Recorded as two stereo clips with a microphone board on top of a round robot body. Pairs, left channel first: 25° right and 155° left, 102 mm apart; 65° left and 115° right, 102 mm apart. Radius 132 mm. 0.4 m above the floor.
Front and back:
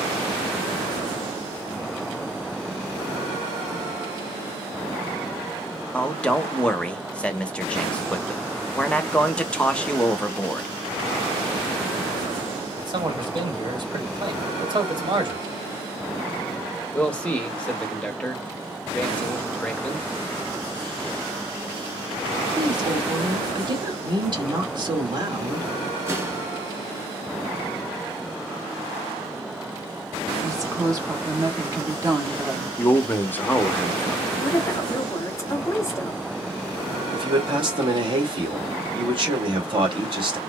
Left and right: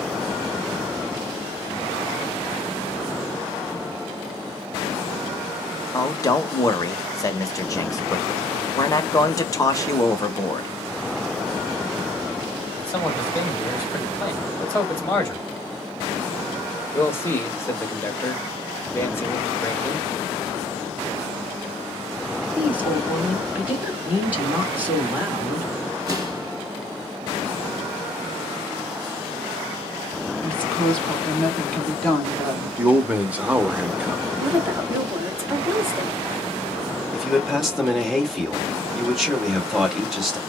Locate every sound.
5.9 s a man speaking: 50° left, 0.9 m
12.8 s a man speaking: 140° left, 1.6 m
16.9 s a man speaking: 45° left, 0.9 m
22.6 s a woman speaking: straight behind, 1.6 m
26.1 s an explosion: 150° right, 1.8 m
30.4 s a woman speaking: 140° left, 1.4 m
32.8 s a man speaking: 60° right, 0.8 m
34.3 s a woman speaking: 60° right, 1.0 m
37.1 s a man speaking: 160° left, 1.3 m